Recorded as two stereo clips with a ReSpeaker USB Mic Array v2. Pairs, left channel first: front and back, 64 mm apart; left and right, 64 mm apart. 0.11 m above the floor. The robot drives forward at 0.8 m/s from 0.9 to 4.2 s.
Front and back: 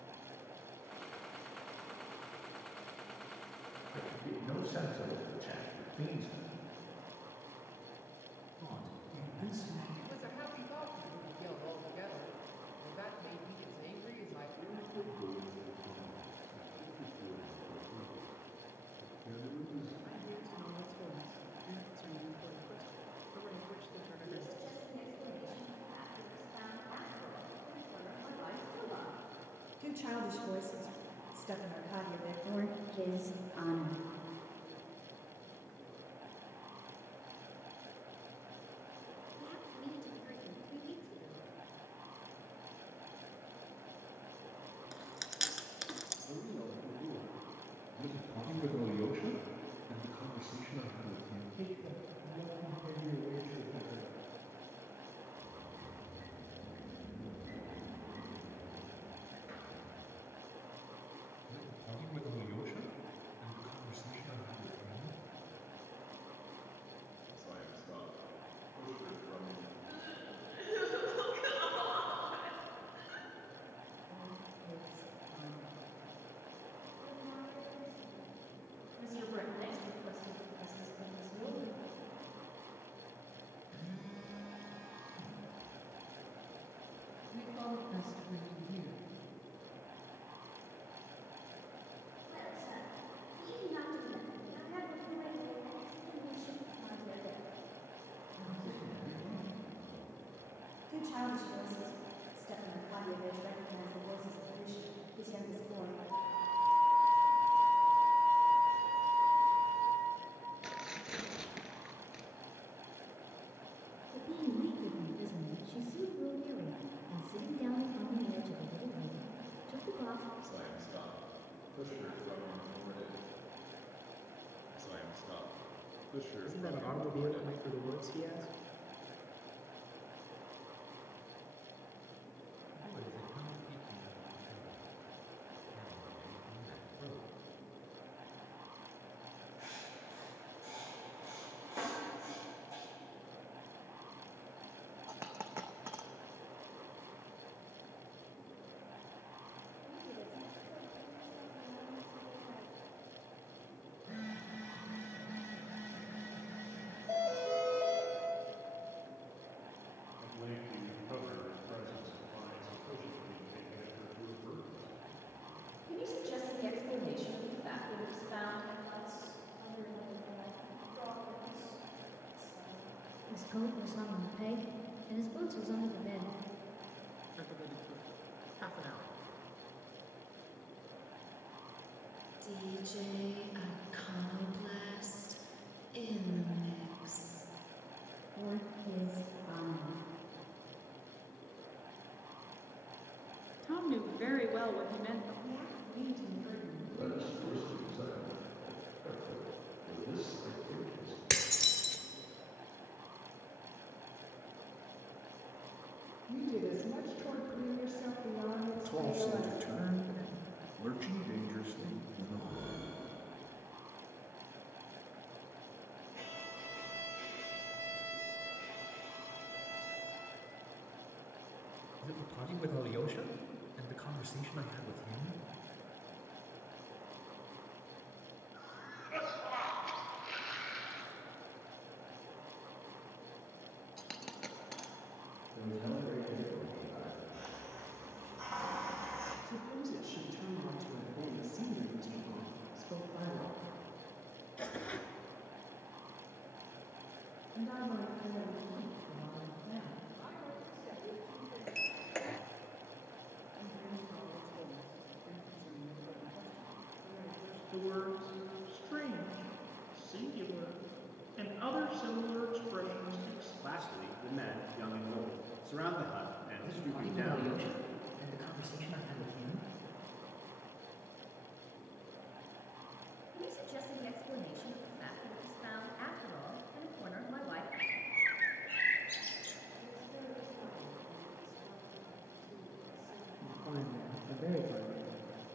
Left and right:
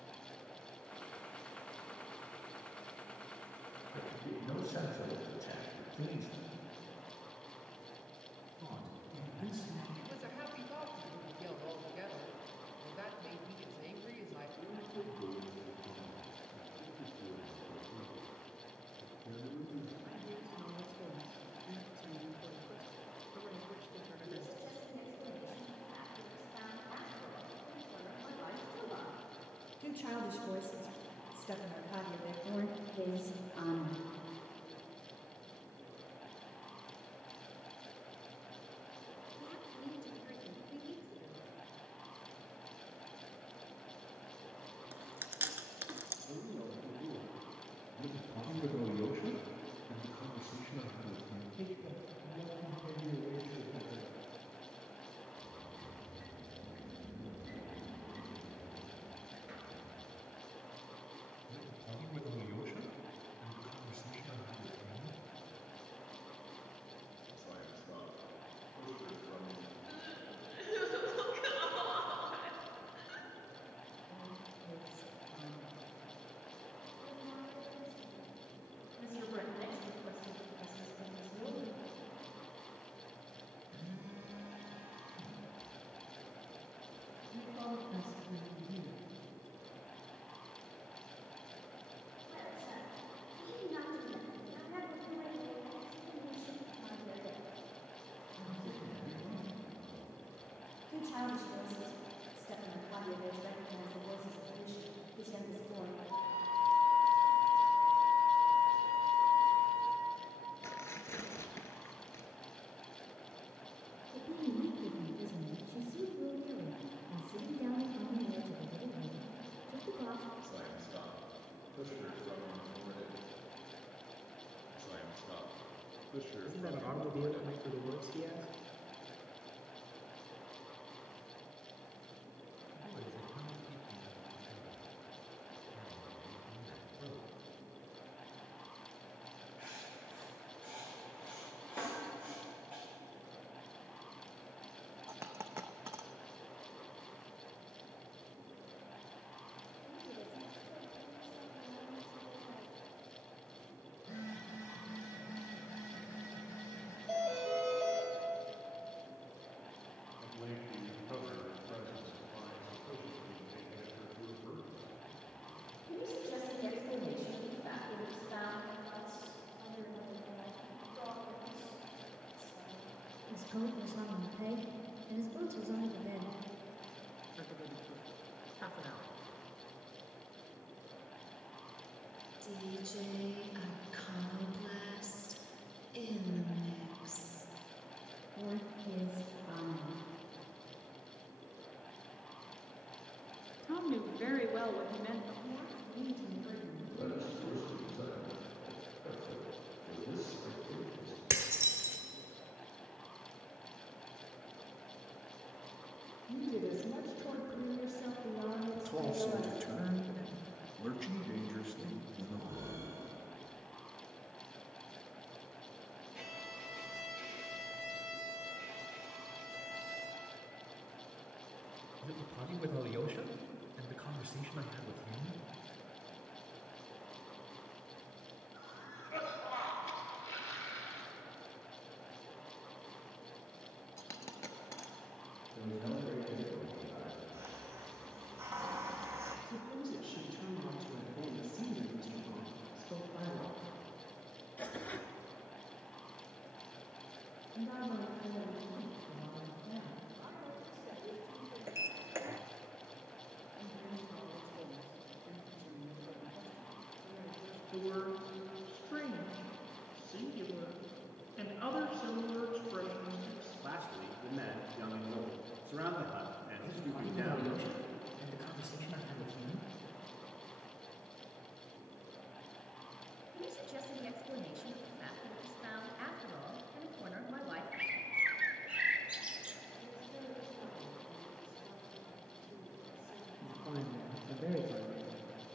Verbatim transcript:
There could be no sensible attack between them. What immensely... It was a happy thought to put the guild all together, and that made me as angry as I could. I need to know what's going on. That's a really important question. Hooray, which the turn of this. Two childish voices stuck in our patio there. What is honor? Talking with Alyosha and the conversation I had with him. Take that. Let me carry you away to a better life. Talking with Alyosha and the conversation I had with him. Simon, stop. Push her from him. Oh, God! Monsieur Bretnex requested the presence of Miss Nolan. We thought it best to bring you here. Well, sir, leading up to the meeting, I have prepared an explanation of my dear lady. I'm taking everything. Two childish voices step on our patio there to recognize the voices of Bishop, his youngest boy. But being weak with imprisonment, she soon grew weary, and sitting down upon the edge of a little room, took the box. Simon, stop. Push her from him toward it. Simon, stop. Push her Isn't from that an automobile coming through the woods, he asked? The boys had come to teach me how to walk, carrying the baby in their throat. You did as much trouble putting yourself around as you did right. At length he recovered her presence of mind sufficiently to connect her to her purpose. Can you suggest the explanation of the fact that it was found ten months under another man? Wrong witness. Sorry. His coat was hung on a peg, and his boots was under the bed. Calculated to a foot. Half an hour. D J Iconoblast in the mix. What is honor? Tom knew very well what he meant, but he asked me to encourage him. Let us first examine that effort to this activity. You did as much toward putting yourself beyond its Tall soldier turned and, lurching dangerously, went on. Was it the talking with Alyosha and the conversation I had with him? There was no great difficulty about it. Suppose it should turn out to have been senior Mister Bond, spoke Bywater. And I want to clearly keep the Bond family. I hope to say is two things. And dreams of all its fullness, two concerning the important question. Hooray, which the words strange, singular, and other similar expressions. Lastly, the men, young and old, surround the hut and stooping down. Alyosha and the conversation I had with him. Can you suggest any explanation of the fact that it was found, after all, in a corner of my wife? It's very terrible, and it's awful to have to say. He's a fine man, a very fine man.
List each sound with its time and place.
3.9 s a man speaking: 60° left, 5 m; by 6.4 s 65° left, 5 m
8.6 s a man speaking: 175° right, 5 m
10.0 s a woman speaking: 15° left, 1.2 m
14.6 s a man speaking: 90° left, 2.5 m
20.0 s a man speaking: 45° right, 1.1 m
24.2 s a woman speaking: 140° left, 4.5 m
29.8 s a woman speaking: 140° left, 2 m
32.5 s a woman speaking: 85° left, 1.6 m
39.4 s a woman speaking: 50° left, 1.4 m
44.9 s chewing: 100° right, 0.7 m
46.2 s a man speaking: 130° right, 2.5 m
48.0 s a man speaking: 115° left, 1.5 m
51.5 s a man speaking: 145° left, 2 m
55.4 s a sliding door: 165° right, 2 m
61.5 s a man speaking: 45° left, 1.8 m
67.3 s a man speaking: 105° left, 5 m
69.9 s crying: 165° left, 1.8 m
74.1 s a woman speaking: 120° left, 1.9 m
77.0 s a woman speaking: 135° left, 5.5 m
79.0 s a woman speaking: 145° left, 5 m
83.7 s a phone buzzing: 90° right, 1.9 m
87.3 s a woman speaking: 85° right, 2 m
92.3 s a woman speaking: 155° left, 5 m
98.4 s a man speaking: 160° left, 5 m
100.9 s a woman speaking: 140° left, 4.5 m
106.1 s a flute: 70° left, 5 m
110.6 s tearing paper: 105° left, 0.7 m
114.1 s a woman speaking: 95° right, 1.7 m
120.3 s a man speaking: straight behind, 4.5 m
124.7 s a man speaking: 75° left, 1.1 m
126.5 s a man speaking: 55° right, 1.1 m
132.8 s a man speaking: 15° left, 1.8 m
139.6 s writing: 160° left, 5 m
141.8 s a snare drum: 135° left, 5 m
145.1 s a dropped coin: 135° right, 0.6 m
149.9 s a woman speaking: 125° left, 2.5 m
154.0 s a phone buzzing: 60° left, 3.5 m
157.1 s a doorbell: 175° right, 4 m
160.2 s a man speaking: 155° left, 3.5 m
165.9 s a woman speaking: 95° left, 5.5 m
168.8 s a woman speaking: 175° left, 5 m
173.3 s a woman speaking: 100° right, 2.0 m
177.4 s a man speaking: 110° left, 1.1 m
182.4 s a woman speaking: 40° left, 1.6 m
188.4 s a woman speaking: 160° right, 2.5 m
193.6 s a woman speaking: 60° left, 1.2 m
195.4 s a woman speaking: 145° left, 5.5 m
196.9 s a man speaking: 105° left, 3 m
201.3 s dishes clattering: 80° right, 1.0 m
206.3 s a woman speaking: 130° left, 3 m
208.7 s a man speaking: 170° left, 1.3 m
212.2 s a whoosh: 135° right, 2.5 m
216.2 s a violin: 170° right, 1.7 m
222.0 s a man speaking: 50° right, 1.2 m
228.5 s a cough: 80° left, 2.0 m
234.0 s a dropped coin: 80° left, 0.9 m
235.6 s a man speaking: 175° left, 5 m
237.3 s a hiss: 135° right, 1.9 m
239.4 s a woman speaking: 175° left, 3.5 m
244.6 s tearing paper: 50° left, 0.8 m
247.5 s a woman speaking: 65° left, 4.5 m
250.0 s a woman speaking: 125° right, 3 m
251.7 s a sliding door: 75° right, 0.6 m
253.6 s a man speaking: 140° right, 2.5 m
257.7 s a woman speaking: 115° left, 1.5 m
263.6 s a man speaking: 110° right, 1.4 m
266.6 s a man speaking: 125° left, 2 m
273.3 s a woman speaking: 15° right, 1.2 m
277.7 s a bird: 30° right, 0.7 m
279.8 s a woman speaking: 165° right, 4.5 m
283.4 s a man speaking: 175° right, 1.4 m